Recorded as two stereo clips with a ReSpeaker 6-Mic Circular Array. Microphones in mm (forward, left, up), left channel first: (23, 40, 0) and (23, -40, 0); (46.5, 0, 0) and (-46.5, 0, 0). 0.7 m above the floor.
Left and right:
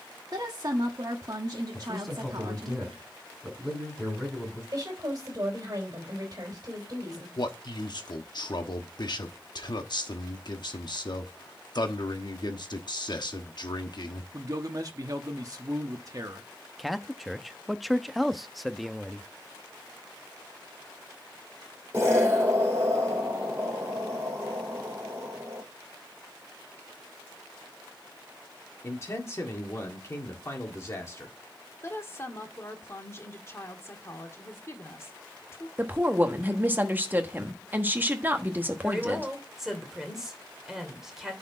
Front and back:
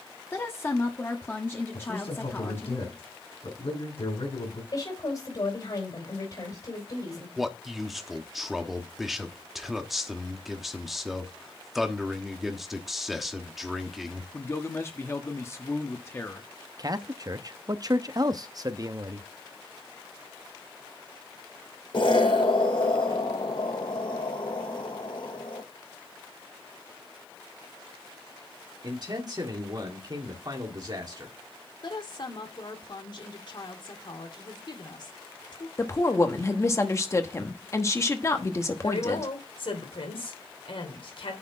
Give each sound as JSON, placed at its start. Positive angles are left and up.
{"t": 0.3, "sound": "a woman speaking", "azimuth_deg": -60, "distance_m": 1.1}
{"t": 1.7, "sound": "a man speaking", "azimuth_deg": 0, "distance_m": 5.0}
{"t": 4.7, "sound": "a woman speaking", "azimuth_deg": -40, "distance_m": 4.0}
{"t": 7.4, "sound": "a man speaking", "azimuth_deg": 90, "distance_m": 1.1}
{"t": 14.3, "sound": "a man speaking", "azimuth_deg": -55, "distance_m": 1.0}
{"t": 16.8, "sound": "a man speaking", "azimuth_deg": 180, "distance_m": 0.6}
{"t": 21.9, "sound": "an explosion", "azimuth_deg": -30, "distance_m": 5.0}
{"t": 28.8, "sound": "a man speaking", "azimuth_deg": 140, "distance_m": 1.7}
{"t": 31.8, "sound": "a woman speaking", "azimuth_deg": 30, "distance_m": 1.6}
{"t": 35.8, "sound": "a woman speaking", "azimuth_deg": -40, "distance_m": 1.1}
{"t": 38.8, "sound": "a woman speaking", "azimuth_deg": -5, "distance_m": 3.0}